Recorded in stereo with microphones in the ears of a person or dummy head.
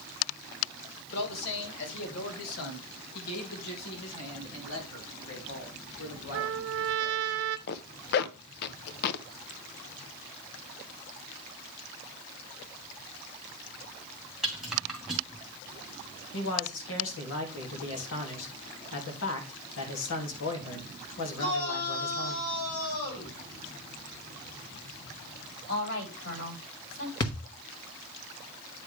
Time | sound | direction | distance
1.1 | a man speaking | 60° left (ahead or behind) | 2.5 m
6.3 | a trumpet | 75° right (ahead or behind) | 0.7 m
7.7 | a zipper | 60° left (ahead or behind) | 0.6 m
14.4 | a rattle | 5° right (ahead or behind) | 2 m
16.3 | a man speaking | 75° left (ahead or behind) | 3 m
21.4 | a shout | 70° left (ahead or behind) | 5 m
25.7 | a woman speaking | 85° left | 7.5 m
27.2 | a thud | 25° left (ahead or behind) | 1.2 m